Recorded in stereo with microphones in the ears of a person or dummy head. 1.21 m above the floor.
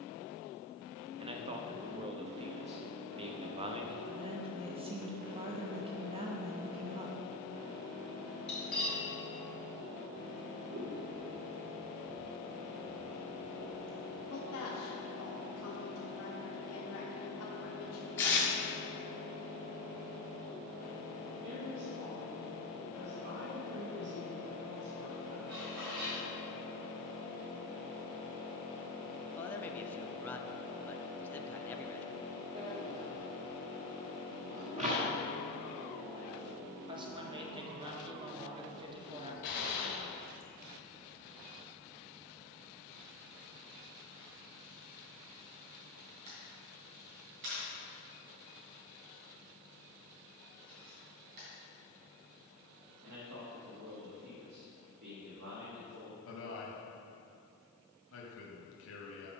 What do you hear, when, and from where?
1.2 s a man speaking: 30° right (ahead or behind), 0.7 m
4.1 s a woman speaking: 25° right (ahead or behind), 0.7 m
8.5 s cutlery clinking: 10° left (ahead or behind), 2.5 m
10.7 s scissors: 65° right (ahead or behind), 1.2 m
14.3 s a woman speaking: 80° left, 1.0 m
18.2 s tape being pulled: 15° left (ahead or behind), 1.7 m
21.4 s a woman speaking: 55° right (ahead or behind), 1.3 m
25.5 s dishes clattering: 80° right, 3 m
29.3 s a man speaking: 15° left (ahead or behind), 0.5 m
32.5 s a drawer: 35° right (ahead or behind), 1.3 m
36.9 s a man speaking: 20° right (ahead or behind), 1.3 m
39.4 s a gunshot: 45° left (ahead or behind), 1.2 m
46.3 s a camera shutter: 55° right (ahead or behind), 3 m
53.0 s a man speaking: 65° right (ahead or behind), 1.6 m
56.2 s a man speaking: 75° left (ahead or behind), 1.7 m